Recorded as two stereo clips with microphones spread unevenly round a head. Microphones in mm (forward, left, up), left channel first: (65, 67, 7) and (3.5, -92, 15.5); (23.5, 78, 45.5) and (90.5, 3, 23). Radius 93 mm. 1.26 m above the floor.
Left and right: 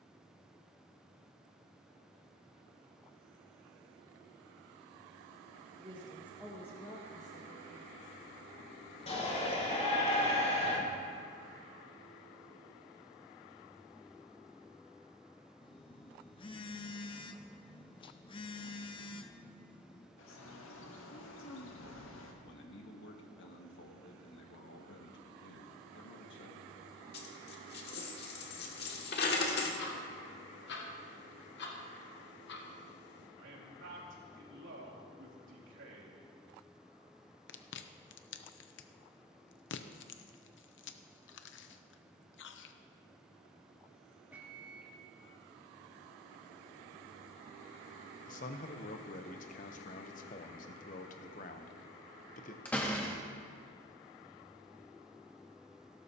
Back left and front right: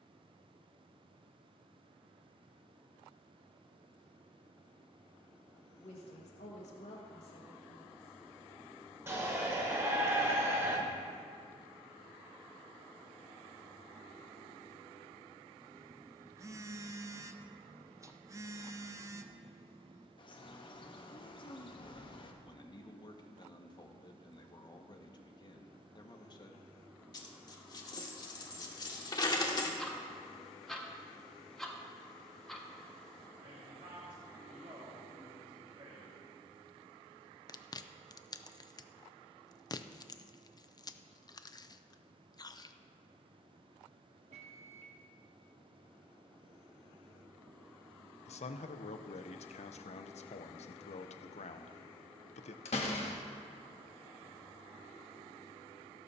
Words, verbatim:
Wisdom's always welcome, Silver Phoenix. When the needlework had been unfolded and they were all ready to begin, Herod said to them, "If not alone with decay, the sun had a rope ready to cast round its horns and throw it to the ground. It did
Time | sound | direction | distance
5.8 | a woman speaking | 175° right | 1.9 m
9.1 | a shout | 15° left | 4.5 m
15.6 | a phone buzzing | 15° left | 0.7 m
20.2 | a bird | 95° left | 1.2 m
22.4 | a man speaking | 85° left | 1.7 m
27.1 | a dropped coin | 100° left | 1.3 m
29.8 | ticking | 45° left | 1.8 m
33.4 | a man speaking | 105° right | 3 m
37.5 | chewing | 75° left | 0.7 m
44.3 | a microwave | 30° right | 1.4 m
48.2 | a man speaking | 120° left | 0.8 m
52.6 | a door slam | 155° left | 1.0 m